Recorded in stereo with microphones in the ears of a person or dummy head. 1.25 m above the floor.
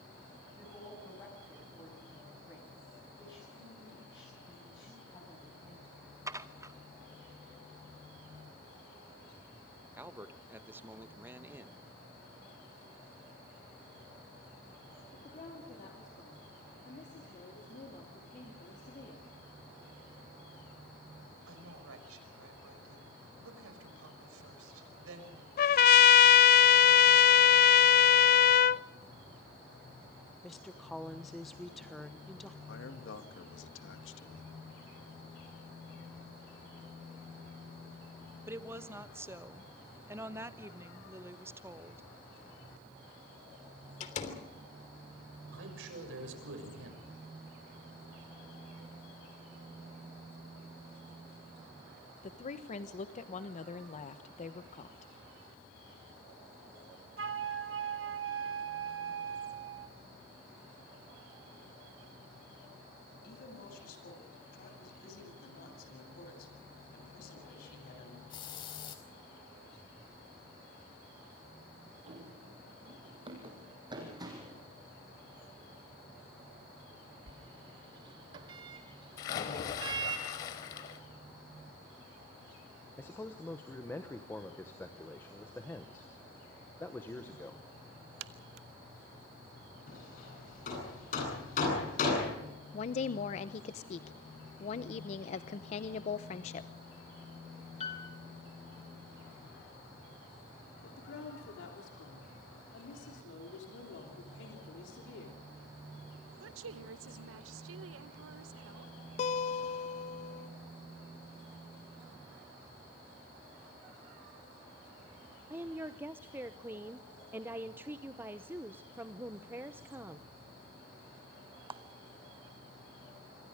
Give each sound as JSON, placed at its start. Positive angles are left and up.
{"t": 0.6, "sound": "a woman speaking", "side_deg": 30, "distance_m": 6.5}
{"t": 6.3, "sound": "dishes clattering", "side_deg": -5, "distance_m": 0.7}
{"t": 10.0, "sound": "a man speaking", "side_deg": -10, "distance_m": 1.0}
{"t": 15.1, "sound": "a woman speaking", "side_deg": 45, "distance_m": 3.0}
{"t": 21.5, "sound": "a woman speaking", "side_deg": -85, "distance_m": 5.0}
{"t": 25.6, "sound": "a trumpet", "side_deg": 50, "distance_m": 0.5}
{"t": 30.4, "sound": "a woman speaking", "side_deg": 5, "distance_m": 1.2}
{"t": 32.7, "sound": "a man speaking", "side_deg": 75, "distance_m": 2.5}
{"t": 38.5, "sound": "a woman speaking", "side_deg": -10, "distance_m": 1.0}
{"t": 44.0, "sound": "a door slam", "side_deg": 45, "distance_m": 3.0}
{"t": 45.5, "sound": "a man speaking", "side_deg": -75, "distance_m": 6.5}
{"t": 52.2, "sound": "a woman speaking", "side_deg": 40, "distance_m": 1.2}
{"t": 57.2, "sound": "a flute", "side_deg": -55, "distance_m": 1.3}
{"t": 63.2, "sound": "a woman speaking", "side_deg": 60, "distance_m": 8.0}
{"t": 68.3, "sound": "a hiss", "side_deg": 30, "distance_m": 4.0}
{"t": 72.1, "sound": "running footsteps", "side_deg": -30, "distance_m": 3.0}
{"t": 77.3, "sound": "a sliding door", "side_deg": -20, "distance_m": 1.1}
{"t": 79.2, "sound": "a splash", "side_deg": 30, "distance_m": 1.2}
{"t": 83.0, "sound": "a man speaking", "side_deg": 15, "distance_m": 1.1}
{"t": 88.2, "sound": "a crack", "side_deg": -55, "distance_m": 0.8}
{"t": 89.9, "sound": "hammering", "side_deg": 55, "distance_m": 9.5}
{"t": 92.7, "sound": "a woman speaking", "side_deg": 40, "distance_m": 0.7}
{"t": 97.8, "sound": "a piano", "side_deg": 40, "distance_m": 5.5}
{"t": 100.8, "sound": "a woman speaking", "side_deg": 85, "distance_m": 3.0}
{"t": 106.4, "sound": "a woman speaking", "side_deg": -80, "distance_m": 0.9}
{"t": 109.2, "sound": "a guitar", "side_deg": 45, "distance_m": 1.1}
{"t": 115.5, "sound": "a woman speaking", "side_deg": -15, "distance_m": 0.7}
{"t": 121.7, "sound": "a clap", "side_deg": -15, "distance_m": 0.7}